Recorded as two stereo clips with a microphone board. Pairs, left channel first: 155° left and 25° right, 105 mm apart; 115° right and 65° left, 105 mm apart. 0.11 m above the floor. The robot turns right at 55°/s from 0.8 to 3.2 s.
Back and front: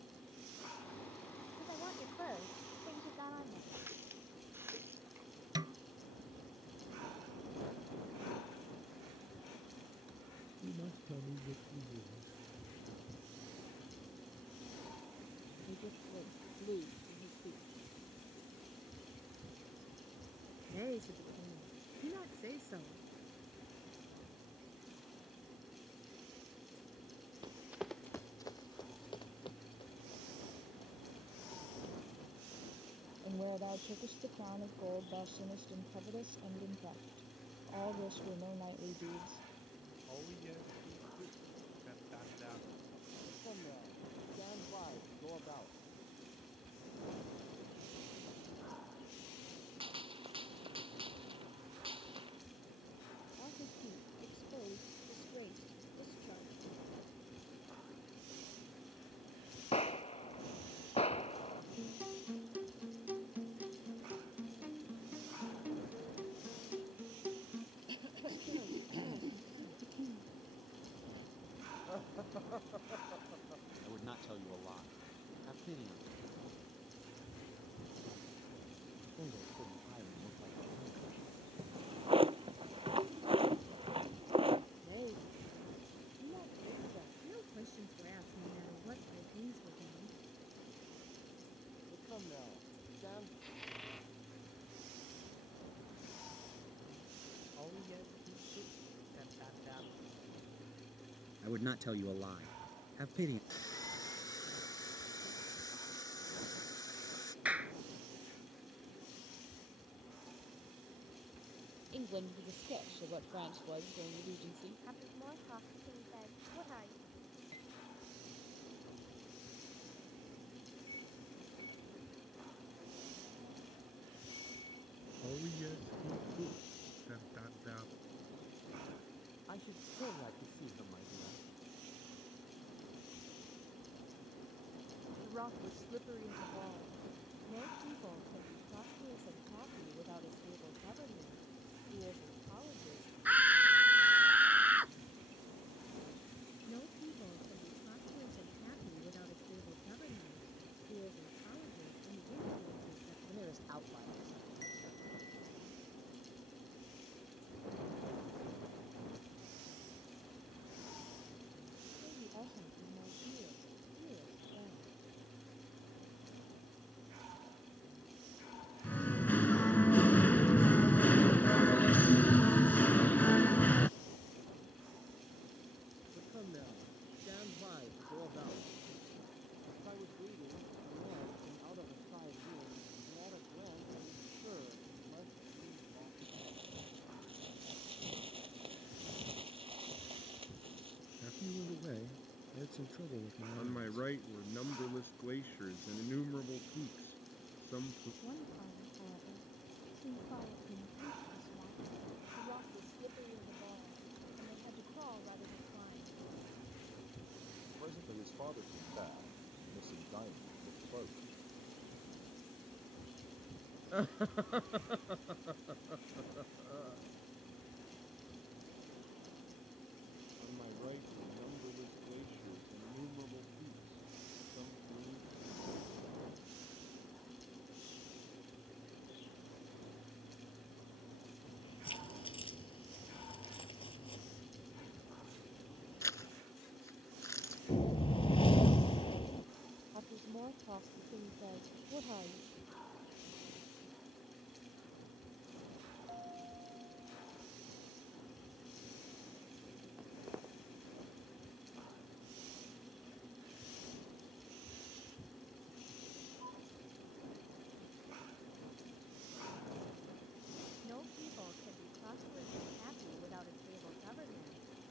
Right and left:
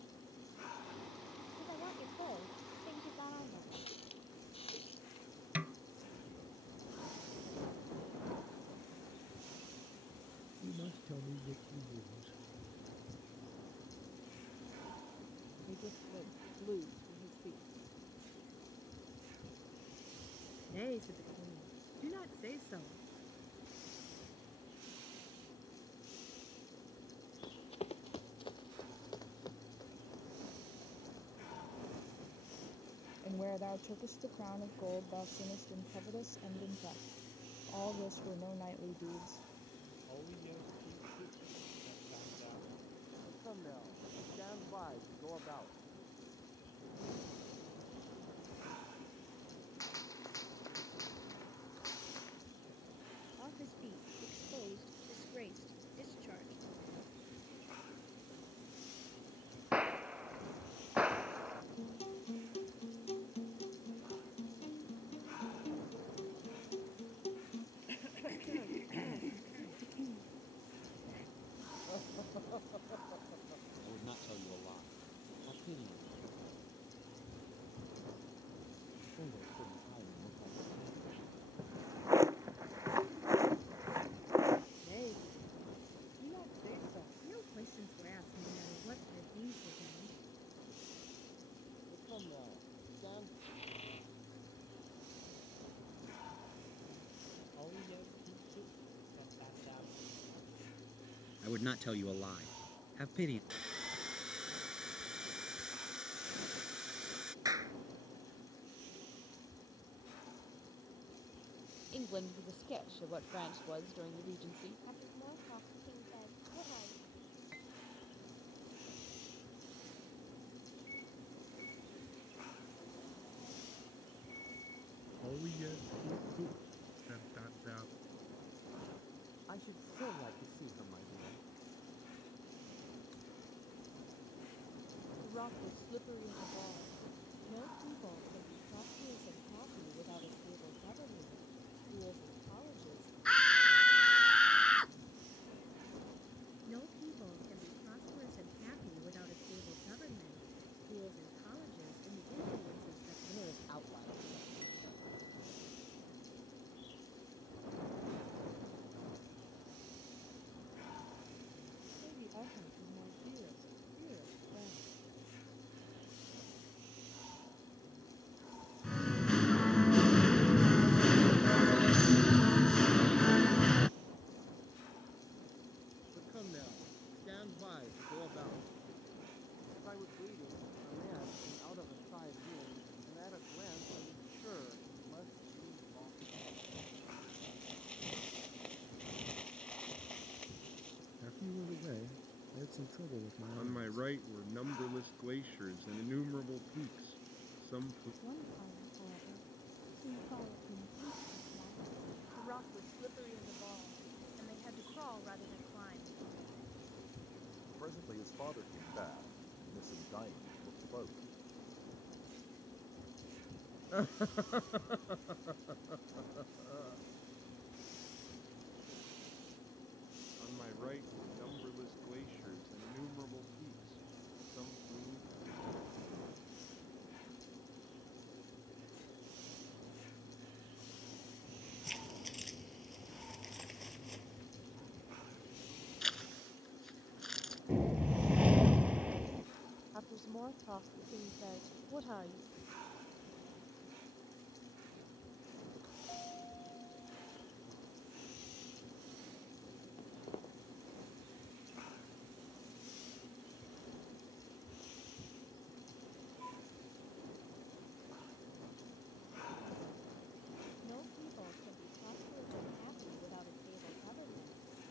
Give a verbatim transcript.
그러면 이걸 좀 따라해. You must tell me which you use. They just went blue in his speech. Nay, said the queen, do not say so. And where thou tookest the crown of gold, thou sinnest in covetous and in theft. All this were no knightly deeds. Oh yes, be true, said Dandath. But come now, stand by to go about. Off his feet, exposed, disgraced, discharged. I would not tell you a lie. Have pity on me. Singles sitting idle look like a country. Nay, do not say so. No questions were asked, no matter what hard things were done. But come now, stand. Oh yes, be true, said Dandath. I would not tell you a lie. Have pity. England was a sketch of what France was during the Regency. After more talk, the king said, what are you? Oh yes, he could, said Dandath. I should still like to see her, my dear. The rock was slippery as a wall. No people can be prosperous and happy without a stable government, schools and colleges. No people can be prosperous and happy without a stable government, schools and colleges, and the influences that the nearest outline of such a term. Essence is my dearest, dearest friend. But come now, stand by to go about. If I was breathing, a man came out of a side room, and at a glance I was sure he must be lost. After you went away, I had some trouble with my On my right were numberless glaciers and innumerable peaks. Some One time, however, soon quiet came into the swamp. The rock was slippery as a ball, and they had to crawl rather than climb. Presently his father came back, missing diamond for cloak. On my right were numberless glaciers and innumerable peaks, some huge. After some more talk, the king said, what are you? No people can be prosperous and happy without a stable government,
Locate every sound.
1.6 s a woman speaking: 165° right; by 3.6 s 75° right
3.7 s a running tap: 90° right
5.5 s a snare drum: straight ahead
10.6 s a man speaking: straight ahead
15.7 s a woman speaking: 175° left
20.7 s a woman speaking: 55° right
27.4 s running footsteps: 65° right; by 33.0 s 175° right
33.2 s a woman speaking: 55° right
40.1 s a man speaking: 115° right
43.2 s a man speaking: 175° left
49.8 s a gunshot: 55° right
53.4 s a woman speaking: 160° left
59.7 s a gunshot: 145° left
61.8 s a guitar: 95° right
67.8 s throat clearing: 50° right
71.9 s laughter: 115° right
73.8 s a man speaking: 115° right
79.0 s a man speaking: 95° right
81.6 s a drawer: 10° left
84.8 s a woman speaking: 60° right
87.2 s a woman speaking: 60° right
91.9 s a man speaking: 135° right
93.4 s a squeak: 115° right
97.6 s a man speaking: 85° right
101.4 s a man speaking: 35° right
103.5 s sawing: 145° left
107.5 s a clap: 45° left
111.9 s a woman speaking: 30° right
114.9 s a woman speaking: 95° right
117.5 s cutlery clinking: 15° right
120.9 s a microwave: 55° right
125.2 s a man speaking: 15° left
129.5 s a man speaking: 160° right
135.2 s a woman speaking: 80° right
137.5 s a woman speaking: 85° right
143.2 s a scream: 50° right
146.7 s a woman speaking: 150° left
153.3 s a man speaking: 75° right
154.6 s a bell: 145° right
162.0 s a woman speaking: 10° left
168.8 s singing: straight behind
176.1 s a man speaking: 25° right
179.7 s a man speaking: 45° right
186.2 s crumpling: 35° right
191.2 s a man speaking: 80° left
193.5 s a man speaking: 120° left
198.2 s a woman speaking: 150° right
202.4 s a woman speaking: 30° right
207.7 s a man speaking: 45° right
213.9 s laughter: 85° right
220.4 s a man speaking: 20° right
231.4 s keys jangling: 160° left
236.0 s a zipper: 165° left
237.7 s a whoosh: 145° left
239.9 s a woman speaking: 15° right
246.1 s a bell: 55° right
250.0 s footsteps: 100° right; by 254.9 s 20° right
256.4 s a flute: 40° right
260.8 s a woman speaking: 90° right